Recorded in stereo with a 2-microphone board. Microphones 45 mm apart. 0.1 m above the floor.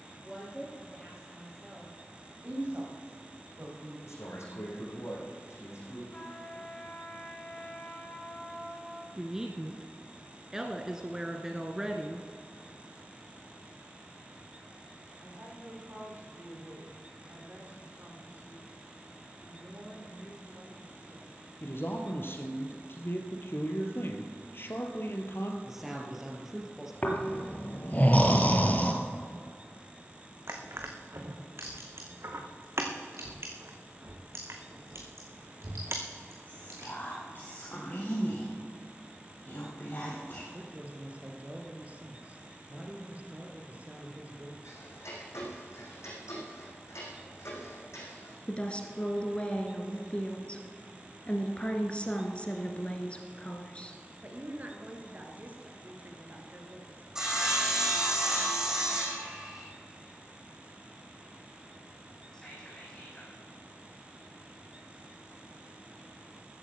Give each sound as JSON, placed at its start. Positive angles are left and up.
{"t": 0.2, "sound": "a woman speaking", "side_deg": 0, "distance_m": 3.5}
{"t": 2.4, "sound": "a woman speaking", "side_deg": -40, "distance_m": 6.5}
{"t": 4.0, "sound": "a man speaking", "side_deg": 70, "distance_m": 5.5}
{"t": 6.1, "sound": "a trumpet", "side_deg": 30, "distance_m": 4.0}
{"t": 9.2, "sound": "a woman speaking", "side_deg": -10, "distance_m": 1.1}
{"t": 15.2, "sound": "a woman speaking", "side_deg": -40, "distance_m": 6.5}
{"t": 21.6, "sound": "a man speaking", "side_deg": 50, "distance_m": 2.0}
{"t": 25.6, "sound": "a man speaking", "side_deg": -5, "distance_m": 3.0}
{"t": 27.0, "sound": "snoring", "side_deg": 35, "distance_m": 1.8}
{"t": 30.5, "sound": "crushing", "side_deg": -60, "distance_m": 1.9}
{"t": 36.5, "sound": "whispering", "side_deg": 45, "distance_m": 3.0}
{"t": 40.5, "sound": "a man speaking", "side_deg": -30, "distance_m": 2.5}
{"t": 44.6, "sound": "ticking", "side_deg": 75, "distance_m": 4.5}
{"t": 48.5, "sound": "a woman speaking", "side_deg": 25, "distance_m": 1.5}
{"t": 54.2, "sound": "a woman speaking", "side_deg": -35, "distance_m": 1.8}
{"t": 57.1, "sound": "sawing", "side_deg": -10, "distance_m": 4.5}
{"t": 62.3, "sound": "whispering", "side_deg": 15, "distance_m": 5.5}